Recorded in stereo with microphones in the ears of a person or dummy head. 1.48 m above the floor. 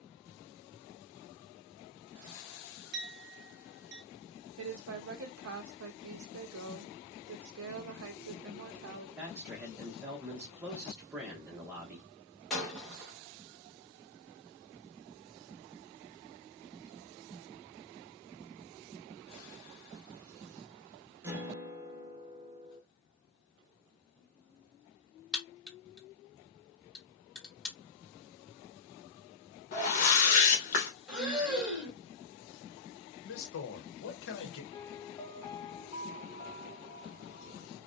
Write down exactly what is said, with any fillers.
It is by rugged paths by beasts they go, that scale the heights of immortality. Baxter had been Feldman's closest friend in the lobby. Miss Thorne, what can I get?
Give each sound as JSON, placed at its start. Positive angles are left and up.
{"t": 2.9, "sound": "a clink", "side_deg": -55, "distance_m": 0.6}
{"t": 4.6, "sound": "a woman speaking", "side_deg": -75, "distance_m": 0.6}
{"t": 9.2, "sound": "a man speaking", "side_deg": -10, "distance_m": 0.8}
{"t": 12.5, "sound": "breaking glass", "side_deg": 0, "distance_m": 1.3}
{"t": 21.2, "sound": "a guitar", "side_deg": -15, "distance_m": 0.5}
{"t": 25.3, "sound": "a crack", "side_deg": 0, "distance_m": 1.3}
{"t": 29.7, "sound": "a whoosh", "side_deg": 40, "distance_m": 1.0}
{"t": 31.1, "sound": "breathing", "side_deg": -5, "distance_m": 1.4}
{"t": 33.2, "sound": "a man speaking", "side_deg": 60, "distance_m": 0.9}
{"t": 34.7, "sound": "a piano", "side_deg": 20, "distance_m": 1.8}